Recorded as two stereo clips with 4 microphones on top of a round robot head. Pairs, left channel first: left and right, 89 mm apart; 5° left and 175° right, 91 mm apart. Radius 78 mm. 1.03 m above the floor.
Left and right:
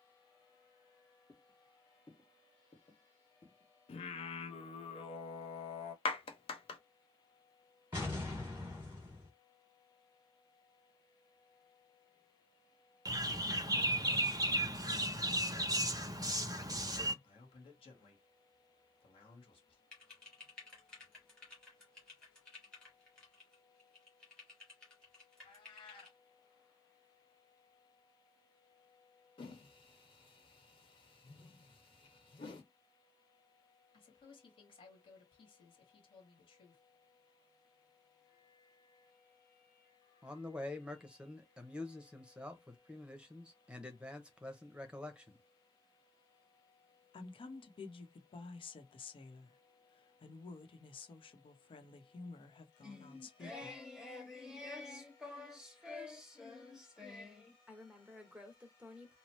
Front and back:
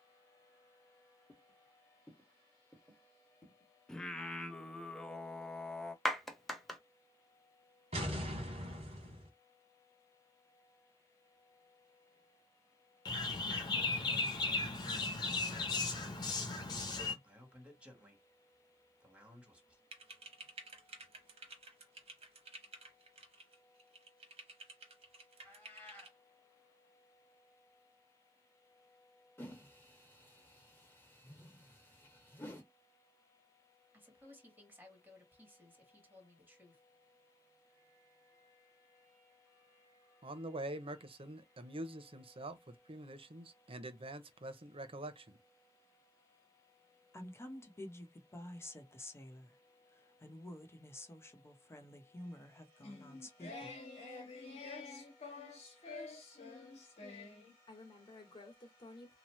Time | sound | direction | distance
1.3 | footsteps | 30° left | 1.0 m
3.9 | singing | 90° left | 0.6 m
6.0 | a clap | 95° left | 0.7 m
7.9 | an explosion | 165° right | 0.9 m
13.1 | a bird | 45° right | 0.8 m
17.2 | a man speaking | 105° left | 1.5 m
19.9 | typing on a keyboard | 175° left | 1.0 m
25.4 | a cat meowing | 75° left | 1.3 m
29.4 | a whoosh | 70° left | 1.1 m
33.9 | a woman speaking | 115° left | 1.6 m
40.2 | a man speaking | 170° right | 0.6 m
47.1 | a woman speaking | 70° left | 0.8 m
52.8 | singing | 5° right | 1.1 m
57.7 | a woman speaking | 15° right | 1.1 m